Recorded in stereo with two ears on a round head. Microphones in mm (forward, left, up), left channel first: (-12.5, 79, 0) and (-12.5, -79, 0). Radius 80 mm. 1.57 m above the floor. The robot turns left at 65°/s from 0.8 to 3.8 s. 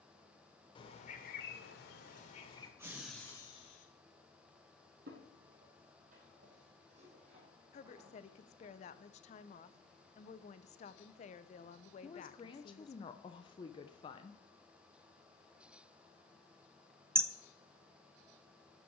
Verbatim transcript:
Herbert said he could spare that much time off, and we're going to stop in Thayerville on the way Those back. Grandchildren are awfully good fun.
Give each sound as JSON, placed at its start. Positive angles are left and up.
{"t": 0.8, "sound": "a bird", "azimuth_deg": 145, "distance_m": 2.0}
{"t": 2.8, "sound": "laughter", "azimuth_deg": -165, "distance_m": 1.1}
{"t": 5.1, "sound": "footsteps", "side_deg": -55, "distance_m": 3.5}
{"t": 7.7, "sound": "a woman speaking", "side_deg": 40, "distance_m": 0.7}
{"t": 12.0, "sound": "a woman speaking", "side_deg": 25, "distance_m": 0.8}
{"t": 17.1, "sound": "hammering", "side_deg": -15, "distance_m": 0.8}